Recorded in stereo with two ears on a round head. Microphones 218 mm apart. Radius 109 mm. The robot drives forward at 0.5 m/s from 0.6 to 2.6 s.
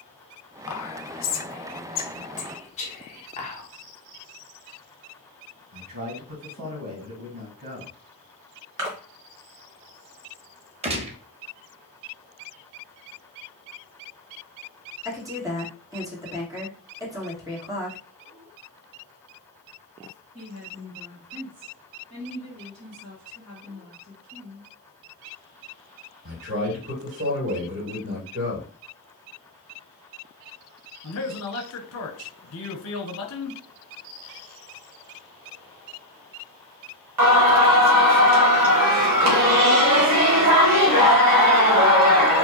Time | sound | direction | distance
0.7 | whispering | 85° left | 0.6 m
5.7 | a man speaking | 85° right | 2.0 m
8.8 | a splash | 45° right (ahead or behind) | 1.4 m
10.8 | a gunshot | 25° right (ahead or behind) | 0.5 m
15.1 | a woman speaking | 15° right (ahead or behind) | 1.3 m
20.3 | a woman speaking | 60° right (ahead or behind) | 2 m
26.2 | a man speaking | 55° right (ahead or behind) | 2.5 m
31.0 | a man speaking | 70° left (ahead or behind) | 1.0 m
37.2 | singing | 85° right | 1.3 m